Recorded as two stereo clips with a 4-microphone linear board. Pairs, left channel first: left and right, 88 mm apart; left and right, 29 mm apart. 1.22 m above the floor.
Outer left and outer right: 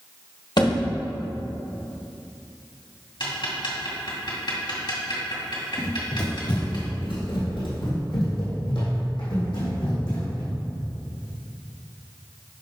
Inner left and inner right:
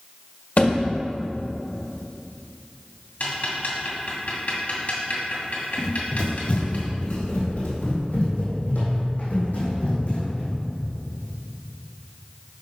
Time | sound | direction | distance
0.6 | a thud | 55° left (ahead or behind) | 1.4 m
3.2 | ticking | 65° left (ahead or behind) | 2.5 m
5.8 | running footsteps | 40° left (ahead or behind) | 1.6 m